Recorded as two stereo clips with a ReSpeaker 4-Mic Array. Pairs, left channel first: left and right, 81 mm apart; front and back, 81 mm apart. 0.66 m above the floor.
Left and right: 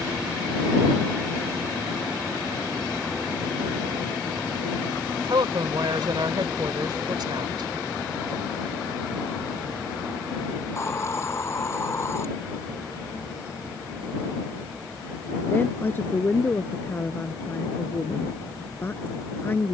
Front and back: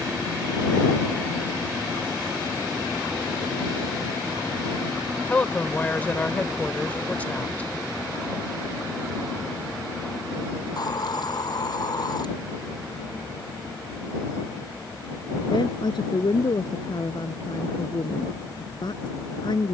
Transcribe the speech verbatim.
Telephone wires at our headquarters were tapped. Then out of the window of the caravan sprang a woman, back hanging.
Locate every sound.
5.3 s a woman speaking: 70° right
10.6 s a hiss: 30° left
15.5 s a woman speaking: 25° left